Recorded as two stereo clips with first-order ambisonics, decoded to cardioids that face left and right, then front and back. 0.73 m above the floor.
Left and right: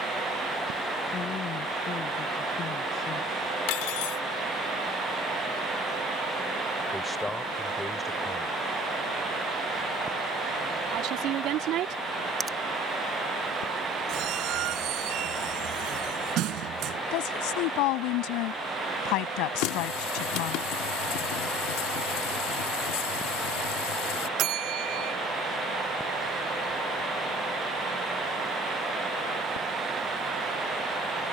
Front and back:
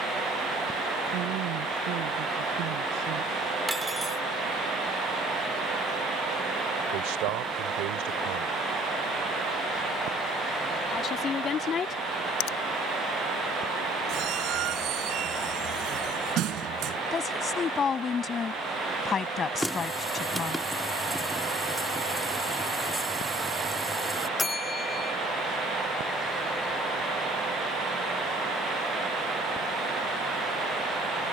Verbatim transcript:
They stopped and gazed upon it. I shall see you again tonight? Does he sleep all winter? Piped up Striped Chipmunk.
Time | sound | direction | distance
1.1 | a woman speaking | 145° left | ?
3.7 | cutlery clinking | 95° left | ?
6.9 | a man speaking | 170° left | ?
10.9 | a woman speaking | 55° right | ?
12.4 | a finger snap | 15° right | ?
14.1 | a squeak | 135° right | ?
17.1 | a woman speaking | 70° left | ?
19.6 | a running tap | 90° left | ?
24.4 | a bell | 75° right | ?